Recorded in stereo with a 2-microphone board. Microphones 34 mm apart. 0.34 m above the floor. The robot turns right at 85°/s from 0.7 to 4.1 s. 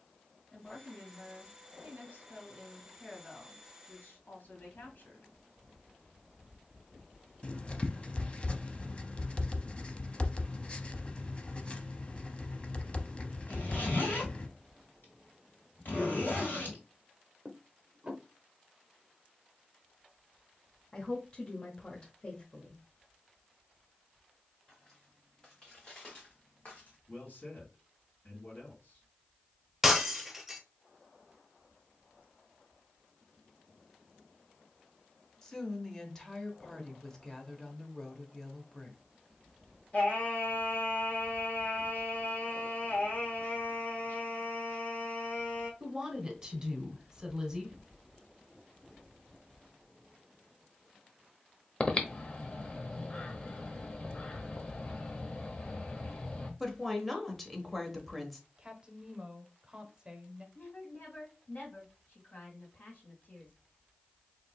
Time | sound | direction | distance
0.5 | a woman speaking | 170° left | 1.9 m
7.4 | writing | 35° left (ahead or behind) | 0.6 m
13.5 | a zipper | 60° left (ahead or behind) | 2.5 m
17.4 | dishes clattering | 25° right (ahead or behind) | 0.8 m
20.9 | a woman speaking | 30° left (ahead or behind) | 1.1 m
24.7 | footsteps | 5° left (ahead or behind) | 2.5 m
27.1 | a man speaking | 60° left (ahead or behind) | 2 m
29.8 | breaking glass | 5° right (ahead or behind) | 0.8 m
35.4 | a woman speaking | 15° left (ahead or behind) | 0.9 m
39.9 | singing | 45° left (ahead or behind) | 1.9 m
45.8 | a woman speaking | 15° right (ahead or behind) | 1.1 m
51.8 | breathing | 35° left (ahead or behind) | 0.9 m
56.6 | a woman speaking | 5° left (ahead or behind) | 1.0 m
58.6 | a woman speaking | 20° right (ahead or behind) | 1.0 m
60.5 | a woman speaking | 60° left (ahead or behind) | 2.5 m